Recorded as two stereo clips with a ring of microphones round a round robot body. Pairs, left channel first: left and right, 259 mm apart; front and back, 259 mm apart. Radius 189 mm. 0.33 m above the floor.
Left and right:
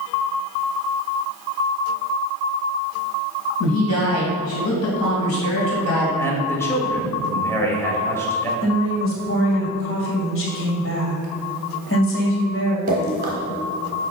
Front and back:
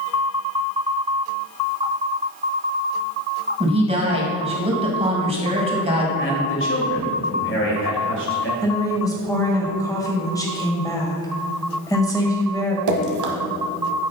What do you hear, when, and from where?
3.6 s a woman speaking: 115° left, 2 m
6.2 s a man speaking: 10° left, 2 m
8.6 s a woman speaking: 75° left, 2 m
12.9 s dripping: 160° right, 0.7 m